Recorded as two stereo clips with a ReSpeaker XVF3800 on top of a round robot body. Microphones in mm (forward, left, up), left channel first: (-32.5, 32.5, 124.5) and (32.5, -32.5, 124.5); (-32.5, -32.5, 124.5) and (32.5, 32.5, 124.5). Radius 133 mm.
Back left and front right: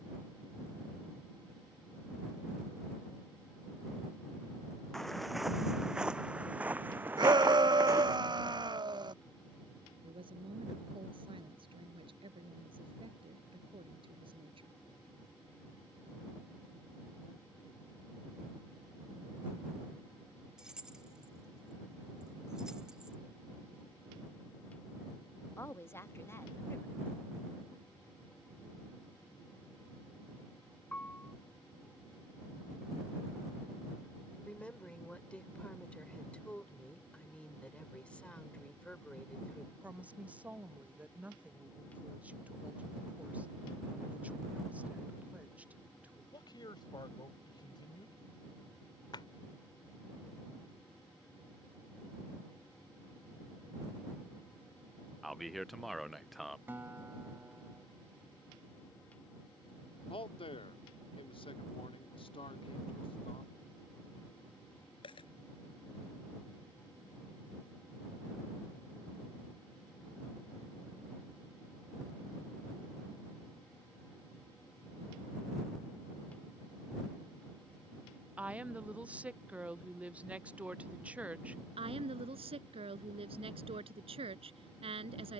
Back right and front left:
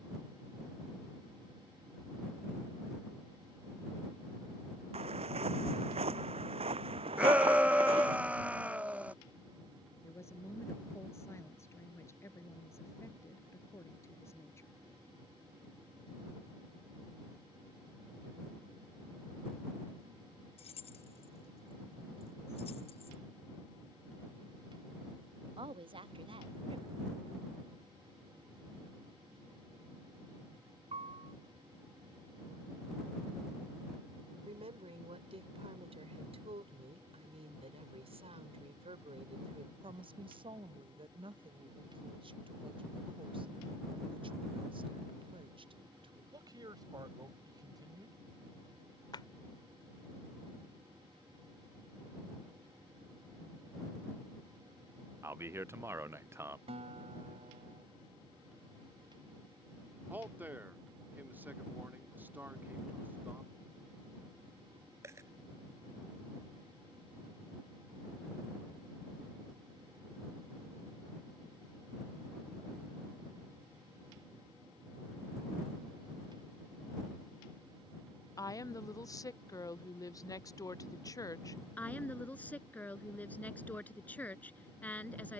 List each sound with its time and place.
4.9 s footsteps: 50° left; by 8.2 s 15° left
7.2 s a shout: 30° right
10.0 s a woman speaking: 75° right
20.6 s keys jangling: 130° right
25.6 s a woman speaking: 70° left
30.9 s a piano: 60° left
34.5 s a woman speaking: 55° left
39.8 s a woman speaking: 30° left
46.3 s a man speaking: 90° left
49.1 s a clap: straight behind
55.2 s a man speaking: 45° left
56.7 s a guitar: 25° left
60.1 s a man speaking: 115° left
65.0 s a dropped coin: 105° left
78.4 s a woman speaking: 115° right
81.8 s a woman speaking: 60° right